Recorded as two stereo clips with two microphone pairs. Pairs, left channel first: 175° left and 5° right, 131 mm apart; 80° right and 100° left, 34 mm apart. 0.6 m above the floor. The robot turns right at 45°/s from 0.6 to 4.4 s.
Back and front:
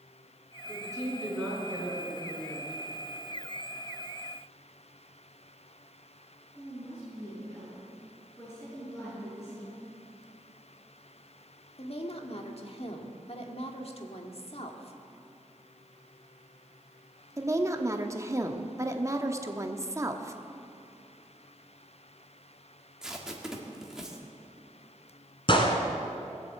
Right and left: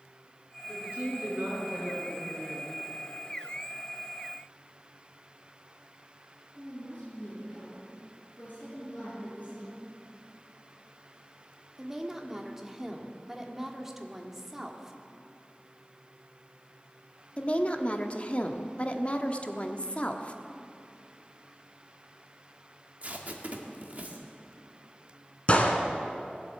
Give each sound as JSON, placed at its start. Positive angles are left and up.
{"t": 0.7, "sound": "a woman speaking", "azimuth_deg": 50, "distance_m": 7.0}
{"t": 6.5, "sound": "a woman speaking", "azimuth_deg": -115, "distance_m": 7.0}
{"t": 11.8, "sound": "a woman speaking", "azimuth_deg": 175, "distance_m": 1.5}
{"t": 17.4, "sound": "a woman speaking", "azimuth_deg": -60, "distance_m": 1.0}
{"t": 23.0, "sound": "tape being pulled", "azimuth_deg": 80, "distance_m": 1.6}
{"t": 25.5, "sound": "a gunshot", "azimuth_deg": -135, "distance_m": 1.5}